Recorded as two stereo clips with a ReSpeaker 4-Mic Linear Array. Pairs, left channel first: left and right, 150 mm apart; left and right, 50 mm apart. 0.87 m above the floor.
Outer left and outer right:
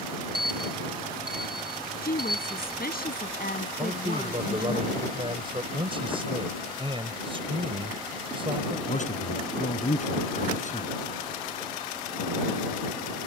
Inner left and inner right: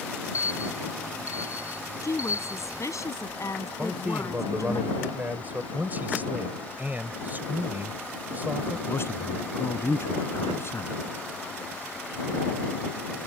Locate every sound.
0.3 s a sliding door: 85° left
2.0 s a woman speaking: 80° left
3.8 s a man speaking: 35° right (ahead or behind)
5.7 s a man speaking: 35° right (ahead or behind)
8.9 s a man speaking: 55° left (ahead or behind)